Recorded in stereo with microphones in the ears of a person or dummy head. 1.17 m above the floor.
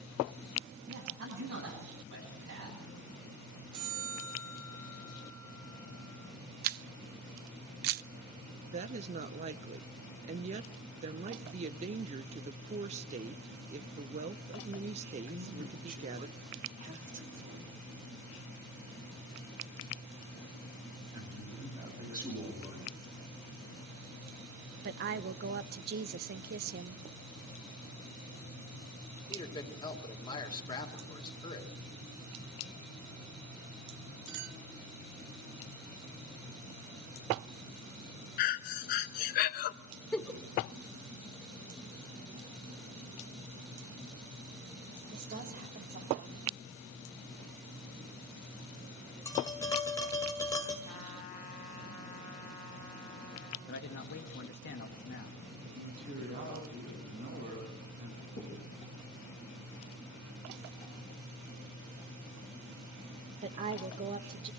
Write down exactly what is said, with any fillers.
That is not likely, and yet there might be a danger to the poor state if the wealth of many states were to be gathered. But I will go up to Jesus and kiss him. Peter couldn't help but admire Scrapper for his courage. This does happen sometimes. But I did not wait to understand up to now. Curiosity is nowhere and full. But I will go up to Jesus.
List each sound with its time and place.
0.9 s a man speaking: 65° right (ahead or behind), 9.5 m
3.7 s a bell: 75° right (ahead or behind), 4.5 m
6.6 s a camera shutter: 50° right (ahead or behind), 0.7 m
8.7 s a woman speaking: 40° right (ahead or behind), 0.7 m
15.3 s a man speaking: 45° right (ahead or behind), 3 m
21.1 s a man speaking: 25° right (ahead or behind), 8.5 m
24.8 s a woman speaking: 50° right (ahead or behind), 0.7 m
29.3 s a man speaking: 25° left (ahead or behind), 2.5 m
34.3 s a clink: 75° right (ahead or behind), 1.2 m
38.4 s breathing: 45° left (ahead or behind), 0.5 m
40.1 s a giggle: 5° left (ahead or behind), 1.0 m
45.1 s a woman speaking: 50° right (ahead or behind), 3 m
49.2 s tapping: 20° left (ahead or behind), 1.9 m
50.9 s a trumpet: 40° left (ahead or behind), 8 m
53.7 s a man speaking: 55° left (ahead or behind), 1.5 m
55.6 s a man speaking: 45° right (ahead or behind), 7 m
58.2 s a crack: 30° left (ahead or behind), 7.5 m
63.4 s a woman speaking: 35° right (ahead or behind), 1.0 m